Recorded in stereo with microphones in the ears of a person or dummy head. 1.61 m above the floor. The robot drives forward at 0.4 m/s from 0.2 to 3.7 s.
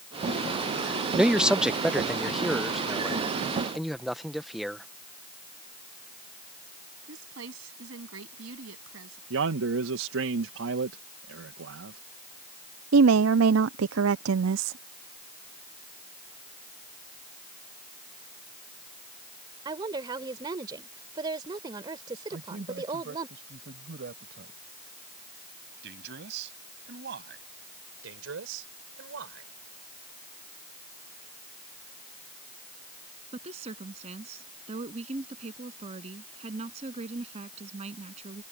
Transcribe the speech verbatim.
Know your subject better than your hearers know it, and you have nothing to fear. This place is in great beauty at present. Yonder is a strange pilot, Eric laughed. He may or may not be correct in this. I wonder how he is managing, for there is nothing on earth to sit I upon but the old lump. With a good appetite. Dangerous? And why? Dangerous? And why? But this circumstance, though it weakened the papal authority, had not so great an effect as might naturally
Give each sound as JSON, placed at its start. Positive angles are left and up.
{"t": 1.1, "sound": "a man speaking", "side_deg": -5}
{"t": 7.1, "sound": "a woman speaking", "side_deg": -80}
{"t": 9.3, "sound": "a man speaking", "side_deg": -80}
{"t": 12.9, "sound": "a woman speaking", "side_deg": -80}
{"t": 19.6, "sound": "a woman speaking", "side_deg": -25}
{"t": 22.3, "sound": "a man speaking", "side_deg": -60}
{"t": 25.8, "sound": "a man speaking", "side_deg": -65}
{"t": 28.0, "sound": "a man speaking", "side_deg": -80}
{"t": 33.3, "sound": "a woman speaking", "side_deg": -40}